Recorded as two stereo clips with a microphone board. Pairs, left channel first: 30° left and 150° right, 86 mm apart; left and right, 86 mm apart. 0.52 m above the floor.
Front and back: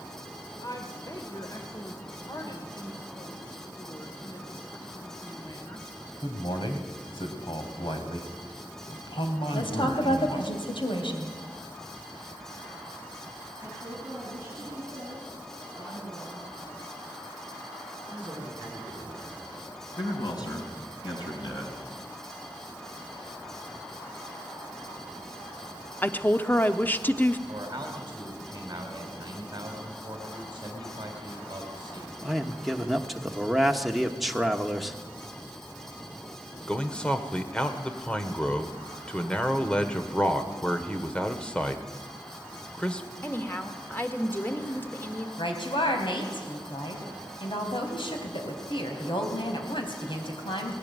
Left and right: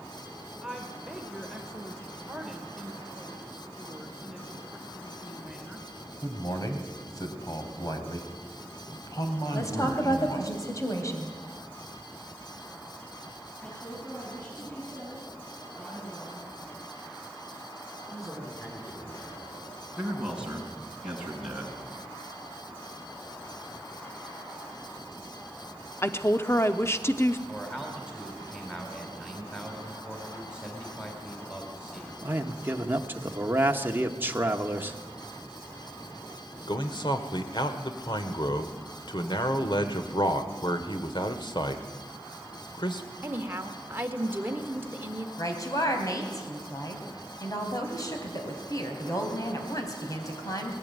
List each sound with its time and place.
0.6 s a woman speaking: 5° right, 2 m
6.2 s a man speaking: 45° left, 3.5 m
9.5 s a woman speaking: 35° left, 2.5 m
13.6 s a woman speaking: 155° left, 7.5 m
18.1 s a man speaking: 145° left, 7 m
20.0 s a man speaking: 10° right, 4.5 m
26.0 s a woman speaking: 70° left, 0.7 m
27.5 s a man speaking: 160° left, 3.5 m
32.2 s a man speaking: 60° right, 1.0 m
36.7 s a man speaking: 105° left, 1.6 m
43.2 s a woman speaking: 30° right, 1.7 m
45.4 s a woman speaking: 45° left, 3.5 m